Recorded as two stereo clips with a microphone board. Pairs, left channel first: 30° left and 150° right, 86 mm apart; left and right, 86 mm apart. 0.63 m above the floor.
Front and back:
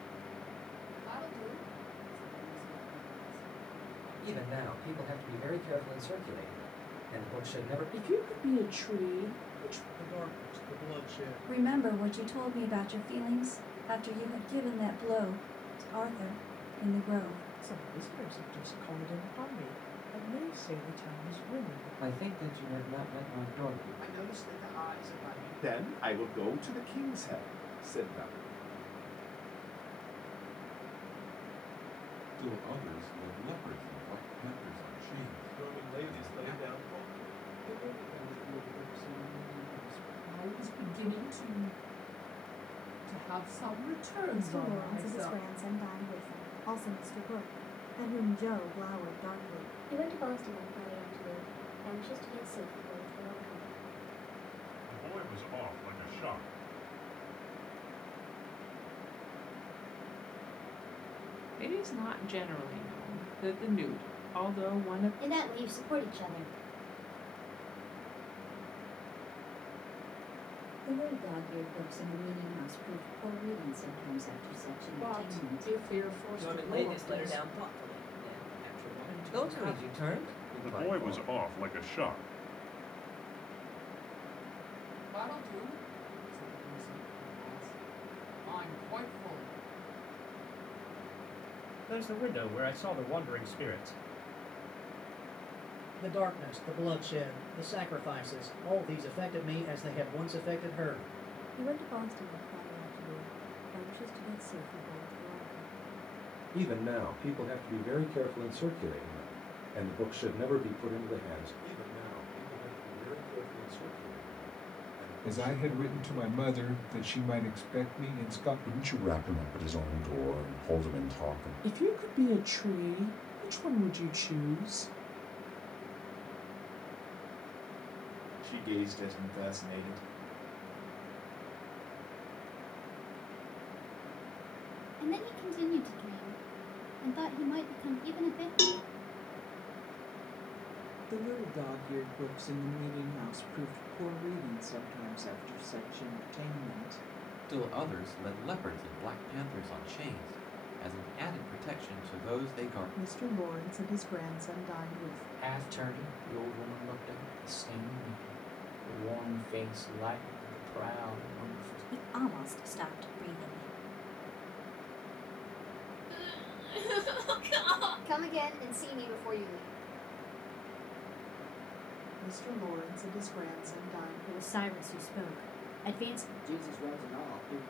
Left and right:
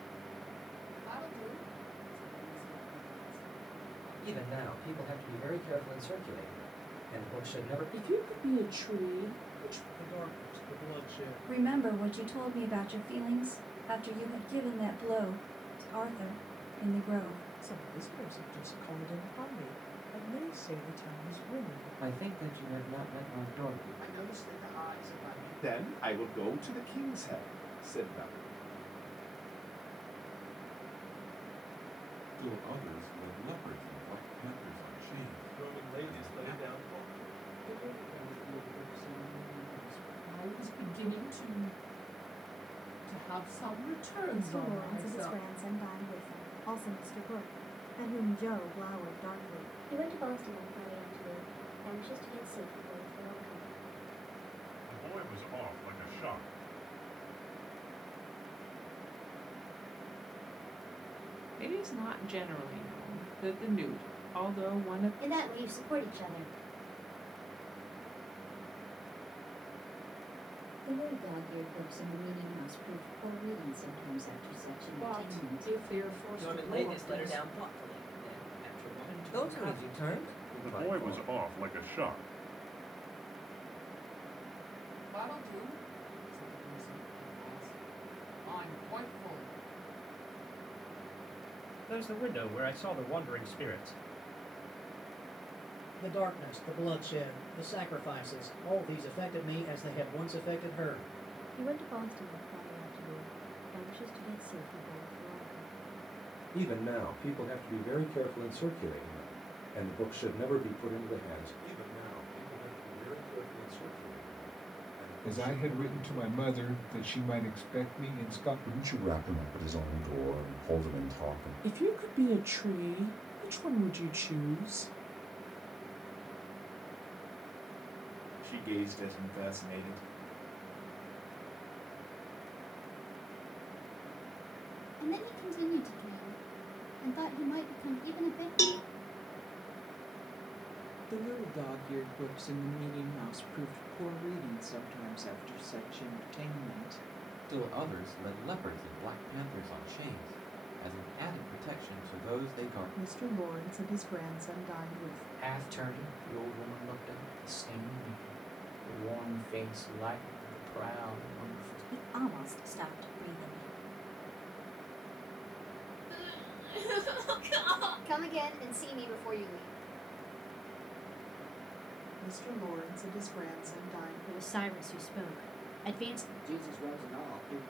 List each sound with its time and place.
1.0 s a woman speaking: 150° right, 1.9 m
4.2 s a man speaking: 170° left, 2.5 m
7.9 s a woman speaking: 80° right, 0.9 m
9.9 s a man speaking: 110° left, 0.7 m
11.5 s a woman speaking: 150° right, 1.5 m
17.6 s a woman speaking: 80° left, 0.8 m
22.0 s a man speaking: 140° right, 1.3 m
24.0 s a man speaking: 130° right, 2 m
25.6 s a man speaking: 150° left, 1.9 m
32.4 s a man speaking: 130° right, 1.3 m
35.5 s a man speaking: 170° right, 1.9 m
37.7 s a woman speaking: 155° right, 2.5 m
40.3 s a woman speaking: 155° left, 2.5 m
44.3 s a woman speaking: 40° left, 0.6 m
49.9 s a woman speaking: 35° right, 1.2 m
54.9 s a man speaking: 160° right, 3 m
61.6 s a woman speaking: 25° right, 0.7 m
65.2 s a woman speaking: 150° right, 2 m
70.9 s a woman speaking: 90° right, 1.4 m
75.0 s a woman speaking: 160° right, 2.5 m
76.4 s a man speaking: 175° left, 2 m
79.3 s a man speaking: 140° left, 0.7 m
80.6 s a man speaking: 50° right, 0.5 m
85.1 s a woman speaking: 145° right, 2 m
91.9 s a man speaking: 65° left, 0.9 m
96.0 s a man speaking: 135° left, 0.8 m
101.6 s a woman speaking: 150° right, 0.5 m
106.5 s a man speaking: 150° left, 0.8 m
111.6 s a man speaking: straight behind, 2 m
115.2 s a man speaking: 130° left, 1.0 m
118.7 s a man speaking: 60° right, 1.0 m
121.6 s a woman speaking: 135° right, 0.7 m
128.4 s a man speaking: 145° right, 1.2 m
135.0 s a woman speaking: 85° left, 0.8 m
138.6 s a cowbell: 70° left, 0.6 m
141.1 s a woman speaking: 175° right, 0.9 m
147.5 s a man speaking: 60° right, 1.1 m
153.0 s a woman speaking: 30° right, 0.5 m
155.4 s a man speaking: straight behind, 2 m
161.9 s a woman speaking: 55° right, 0.9 m
166.1 s crying: 155° right, 2.5 m
168.1 s a woman speaking: straight behind, 2 m
172.2 s a woman speaking: straight behind, 2 m
174.3 s a woman speaking: 15° left, 0.6 m
176.3 s a woman speaking: 10° left, 0.7 m